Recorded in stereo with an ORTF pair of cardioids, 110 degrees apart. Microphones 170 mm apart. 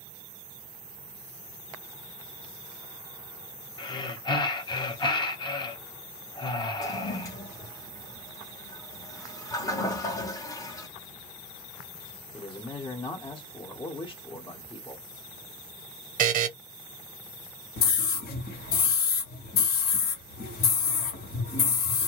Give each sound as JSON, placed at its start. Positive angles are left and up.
{"t": 3.8, "sound": "breathing", "azimuth_deg": 25, "distance_m": 1.1}
{"t": 6.8, "sound": "a toilet flushing", "azimuth_deg": 20, "distance_m": 1.2}
{"t": 12.3, "sound": "a man speaking", "azimuth_deg": 30, "distance_m": 1.3}
{"t": 16.2, "sound": "a buzzer", "azimuth_deg": -55, "distance_m": 0.7}
{"t": 17.8, "sound": "a scream", "azimuth_deg": 65, "distance_m": 1.6}